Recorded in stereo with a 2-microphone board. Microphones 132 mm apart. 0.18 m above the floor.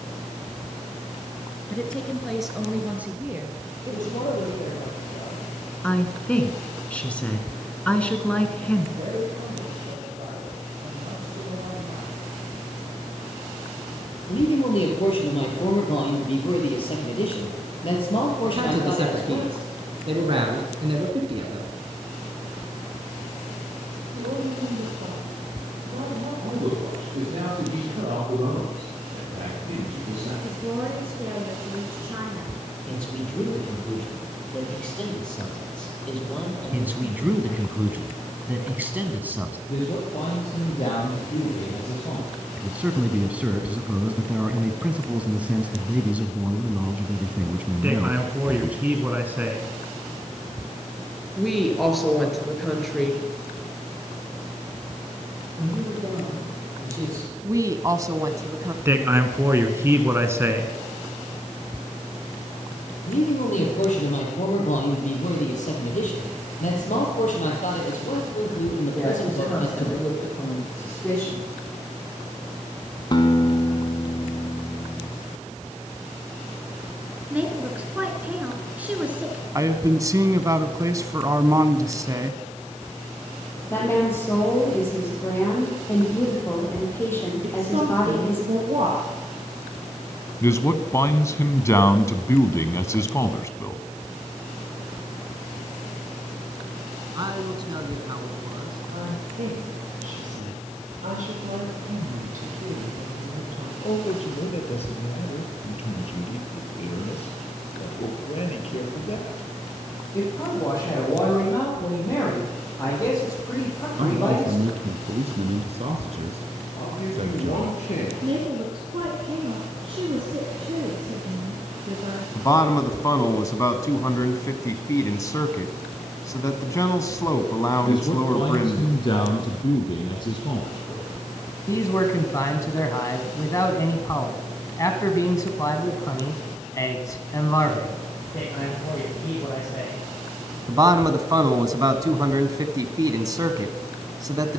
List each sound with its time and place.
1.7 s a woman speaking: 10° left (ahead or behind), 2 m; by 4.8 s 30° right (ahead or behind), 4 m
3.9 s a woman speaking: 70° left (ahead or behind), 4.5 m
5.8 s a woman speaking: 10° left (ahead or behind), 1.9 m
8.9 s a man speaking: 50° right (ahead or behind), 8 m
14.3 s a man speaking: 45° left (ahead or behind), 4.5 m
18.4 s a man speaking: 45° right (ahead or behind), 2 m
24.1 s a woman speaking: 75° right (ahead or behind), 6.5 m
26.4 s a man speaking: 55° right (ahead or behind), 7 m
30.4 s a woman speaking: 20° right (ahead or behind), 3 m
32.9 s a man speaking: 10° left (ahead or behind), 6 m
36.7 s a man speaking: 15° right (ahead or behind), 1.6 m
39.7 s a man speaking: 45° left (ahead or behind), 4.5 m
42.6 s a man speaking: 10° right (ahead or behind), 1.1 m
47.8 s a man speaking: 15° right (ahead or behind), 1.6 m
51.4 s a woman speaking: centre (ahead or behind), 3.5 m
55.6 s a man speaking: 25° right (ahead or behind), 7 m
57.4 s a woman speaking: 25° right (ahead or behind), 1.1 m
58.9 s a man speaking: 20° right (ahead or behind), 1.6 m
63.1 s a man speaking: 70° left (ahead or behind), 5.5 m
68.9 s a woman speaking: 5° left (ahead or behind), 9.5 m
73.1 s a guitar: 35° left (ahead or behind), 1.3 m
77.3 s a woman speaking: 10° right (ahead or behind), 2.5 m
79.5 s a man speaking: 25° right (ahead or behind), 1.1 m
83.7 s a woman speaking: 15° left (ahead or behind), 5.5 m
87.4 s a woman speaking: 60° right (ahead or behind), 2.5 m
90.4 s a man speaking: 20° left (ahead or behind), 1.1 m
97.1 s a man speaking: 35° right (ahead or behind), 2 m
98.9 s a woman speaking: 75° right (ahead or behind), 6 m
103.8 s a man speaking: 50° left (ahead or behind), 3 m
110.1 s a man speaking: 25° left (ahead or behind), 7 m
114.0 s a man speaking: 55° right (ahead or behind), 2 m
116.7 s a man speaking: 65° left (ahead or behind), 3.5 m
118.2 s a woman speaking: 40° right (ahead or behind), 2.5 m
122.3 s a man speaking: 25° left (ahead or behind), 1.2 m
127.8 s a man speaking: 40° left (ahead or behind), 1.6 m
131.7 s a man speaking: 25° left (ahead or behind), 1.4 m
138.3 s a man speaking: 25° left (ahead or behind), 7 m
140.7 s a man speaking: 30° right (ahead or behind), 1.2 m